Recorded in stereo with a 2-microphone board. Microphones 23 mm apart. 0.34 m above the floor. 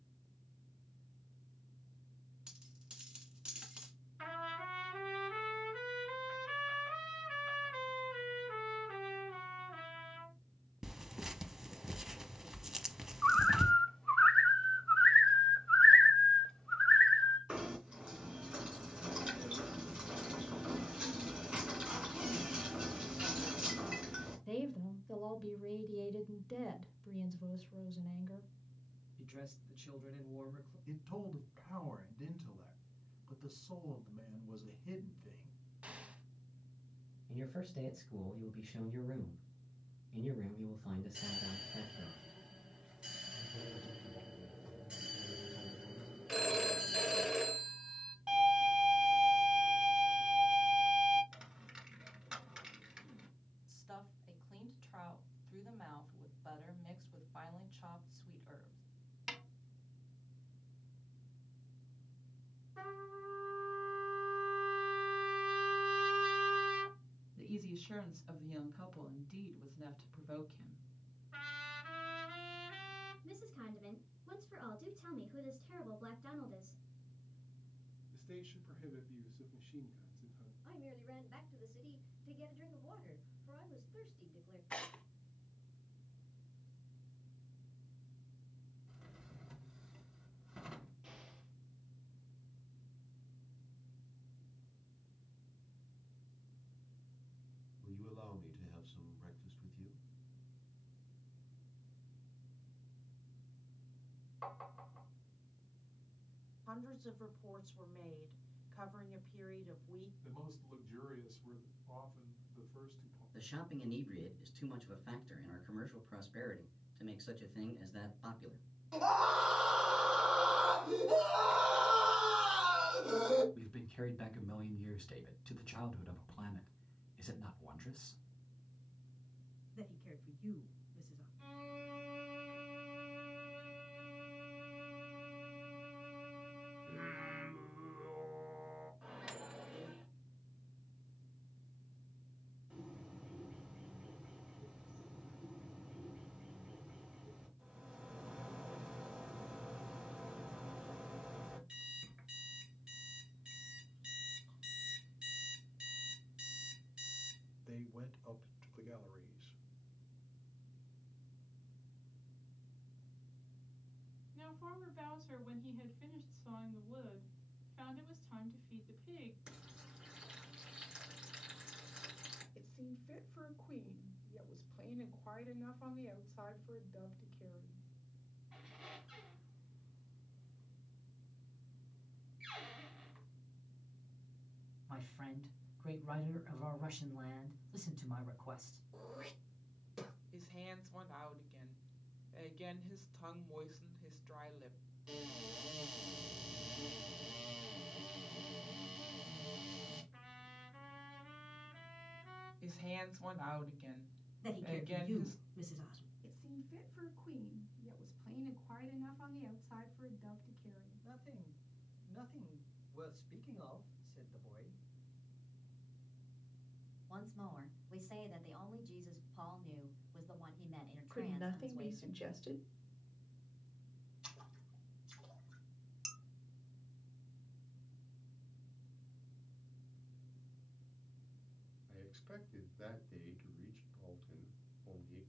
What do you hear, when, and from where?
2.5 s a dropped coin: 40° right (ahead or behind), 1.3 m
4.2 s a trumpet: 50° right (ahead or behind), 3.5 m
10.8 s tearing paper: 20° right (ahead or behind), 0.6 m
13.2 s a bird: 30° left (ahead or behind), 0.9 m
17.5 s knocking: 50° right (ahead or behind), 3 m
24.5 s a woman speaking: 10° left (ahead or behind), 1.0 m
29.2 s a man speaking: 45° right (ahead or behind), 2.5 m
30.9 s a man speaking: 20° right (ahead or behind), 2.5 m
35.8 s an explosion: 75° right (ahead or behind), 0.5 m
37.3 s a man speaking: 5° right (ahead or behind), 1.6 m
41.1 s a bell: 45° right (ahead or behind), 3 m
46.3 s a phone ringing: 5° right (ahead or behind), 1.4 m
48.3 s a violin: 40° right (ahead or behind), 2.0 m
51.3 s a dropped coin: 30° right (ahead or behind), 1.4 m
53.7 s a woman speaking: 20° right (ahead or behind), 2 m
59.3 s a snare drum: 20° right (ahead or behind), 1.1 m
62.8 s a trumpet: 40° right (ahead or behind), 3 m
67.4 s a woman speaking: 45° right (ahead or behind), 2 m
71.3 s a trumpet: 40° right (ahead or behind), 4 m
73.2 s a woman speaking: 50° right (ahead or behind), 3.5 m
78.1 s a man speaking: 45° right (ahead or behind), 4 m
80.6 s a woman speaking: 50° right (ahead or behind), 3.5 m
84.7 s tearing paper: 55° left (ahead or behind), 0.7 m
88.9 s a drawer: 30° right (ahead or behind), 1.0 m
91.0 s an explosion: 25° right (ahead or behind), 3.5 m
97.8 s a man speaking: 15° right (ahead or behind), 1.7 m
104.4 s tapping: 15° right (ahead or behind), 0.9 m
106.7 s a woman speaking: 25° right (ahead or behind), 1.6 m
110.2 s a man speaking: 30° right (ahead or behind), 3 m
113.3 s a man speaking: 20° right (ahead or behind), 2.5 m
118.9 s a scream: 30° right (ahead or behind), 2.5 m
123.5 s a man speaking: 30° left (ahead or behind), 1.3 m
129.7 s a woman speaking: 40° right (ahead or behind), 3.5 m
131.4 s a violin: 40° right (ahead or behind), 4 m
136.9 s singing: 85° right, 0.9 m
139.0 s a microwave: 40° right (ahead or behind), 0.9 m
142.7 s a bird: 50° right (ahead or behind), 2 m
147.6 s a rattle: 55° right (ahead or behind), 2.5 m
151.7 s an alarm clock: 35° right (ahead or behind), 2 m
157.7 s a man speaking: 30° right (ahead or behind), 0.9 m
164.3 s a woman speaking: 45° right (ahead or behind), 2.5 m
169.5 s frying: 45° right (ahead or behind), 4.5 m
172.6 s a woman speaking: 35° left (ahead or behind), 1.3 m
178.5 s a squeak: 25° right (ahead or behind), 2.5 m
184.9 s a man speaking: 40° right (ahead or behind), 3 m
188.9 s throat clearing: 20° right (ahead or behind), 0.9 m
190.3 s a woman speaking: 20° right (ahead or behind), 1.0 m
195.1 s a cupboard door: 30° right (ahead or behind), 3 m
200.1 s a trumpet: 30° right (ahead or behind), 3.5 m
202.6 s a woman speaking: 45° right (ahead or behind), 1.5 m
204.4 s a woman speaking: 45° right (ahead or behind), 2.5 m
206.2 s a woman speaking: 40° right (ahead or behind), 2.5 m
211.0 s a man speaking: 30° right (ahead or behind), 1.7 m
217.1 s a woman speaking: 45° right (ahead or behind), 2.5 m
221.1 s a woman speaking: centre (ahead or behind), 1.6 m
224.2 s a splash: 45° right (ahead or behind), 3.5 m
226.1 s dishes clattering: 20° right (ahead or behind), 1.1 m
231.9 s a man speaking: 40° right (ahead or behind), 1.8 m